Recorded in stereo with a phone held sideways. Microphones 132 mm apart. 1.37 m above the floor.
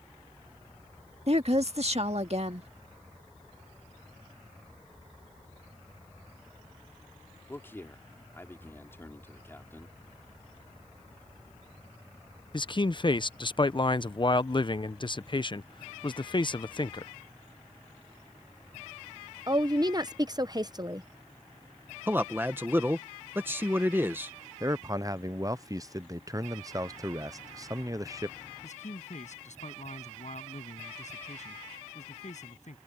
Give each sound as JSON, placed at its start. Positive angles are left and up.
{"t": 1.3, "sound": "a woman speaking", "side_deg": -50}
{"t": 7.5, "sound": "a man speaking", "side_deg": 15}
{"t": 12.5, "sound": "a man speaking", "side_deg": 35}
{"t": 19.5, "sound": "a woman speaking", "side_deg": -30}
{"t": 22.1, "sound": "a man speaking", "side_deg": -15}
{"t": 24.6, "sound": "a man speaking", "side_deg": -25}
{"t": 28.6, "sound": "a man speaking", "side_deg": 60}